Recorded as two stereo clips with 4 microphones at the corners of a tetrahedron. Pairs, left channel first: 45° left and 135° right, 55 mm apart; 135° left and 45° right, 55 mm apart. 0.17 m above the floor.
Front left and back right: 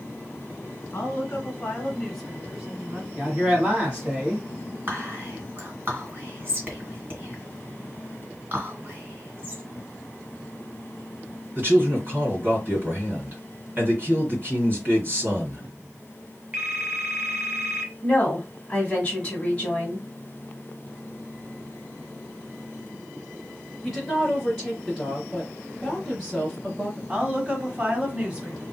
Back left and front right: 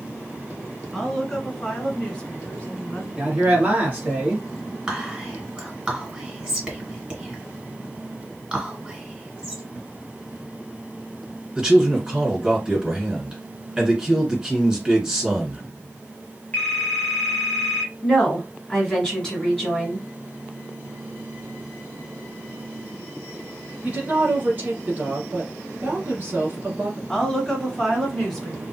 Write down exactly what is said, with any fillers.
I'll look up a file of newspapers. Got here at last, eh? I will always be with you. Always. The children of Connell got the upper hand, and they killed the king's big son. No, I ventured to rejoin. He did not overtake the dog, but found himself above it. I'll look up a file of newspapers.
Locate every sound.
0.9 s a woman speaking: 50° left, 1.7 m; by 3.0 s 170° right, 1.4 m
3.1 s a man speaking: 80° right, 2 m
4.9 s whispering: 110° right, 2 m
11.6 s a man speaking: 120° right, 2.0 m
16.5 s a phone ringing: straight behind, 1.3 m
18.0 s a woman speaking: 75° left, 1.5 m
23.8 s a woman speaking: 40° right, 1.2 m
27.1 s a woman speaking: 150° right, 1.5 m